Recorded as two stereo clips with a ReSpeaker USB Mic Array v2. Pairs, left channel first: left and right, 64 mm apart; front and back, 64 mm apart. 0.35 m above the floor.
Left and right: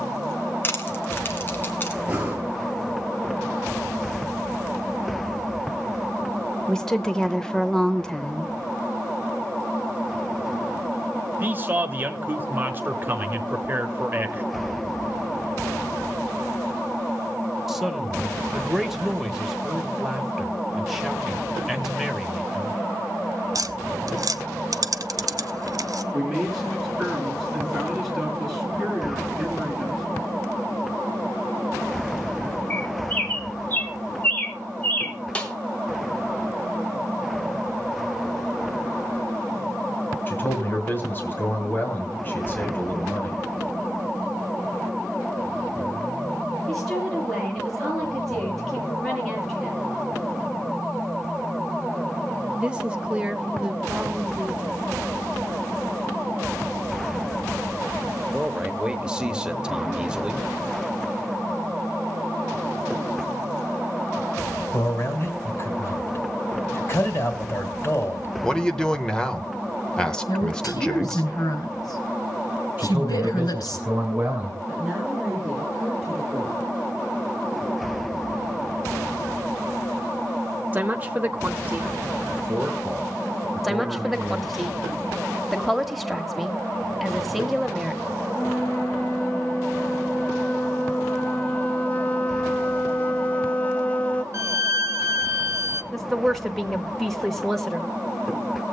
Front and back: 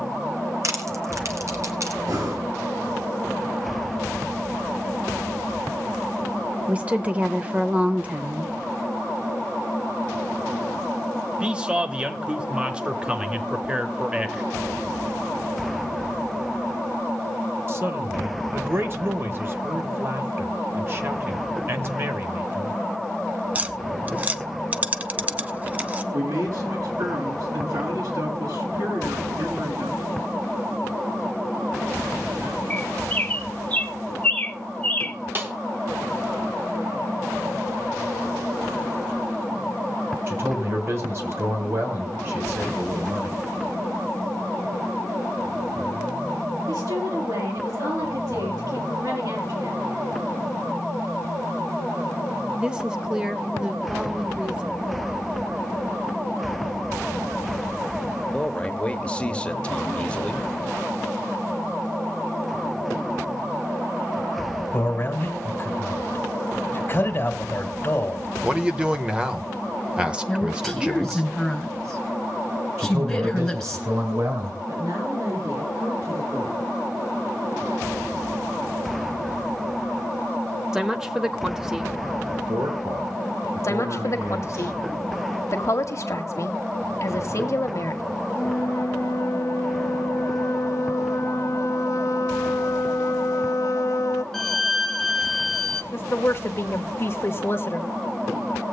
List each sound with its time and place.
0.6 s crushing: 145° left, 1.6 m
2.0 s breathing: 160° right, 1.9 m
6.7 s a woman speaking: 155° left, 0.8 m
11.4 s a man speaking: 120° right, 1.0 m
17.7 s a man speaking: 175° right, 1.1 m
23.6 s tapping: 115° right, 0.6 m
26.1 s a man speaking: straight behind, 4 m
32.7 s a bird: 50° left, 1.3 m
35.4 s a snare drum: 150° left, 1.7 m
40.3 s a man speaking: 140° left, 2.5 m
46.7 s a woman speaking: 175° left, 8.5 m
52.6 s a woman speaking: 130° right, 0.8 m
58.3 s a man speaking: 40° right, 1.0 m
64.7 s a man speaking: 55° left, 1.9 m
68.4 s a man speaking: 145° left, 0.9 m
70.3 s a woman speaking: 90° left, 3.5 m
72.8 s a man speaking: 155° right, 3 m
74.7 s a woman speaking: 170° right, 5.5 m
80.7 s a woman speaking: 110° right, 0.9 m
82.3 s a man speaking: 160° right, 4 m
83.6 s a woman speaking: straight ahead, 1.4 m
88.3 s a flute: 25° left, 0.8 m
94.3 s a violin: 85° right, 0.7 m
95.9 s a woman speaking: 5° left, 1.1 m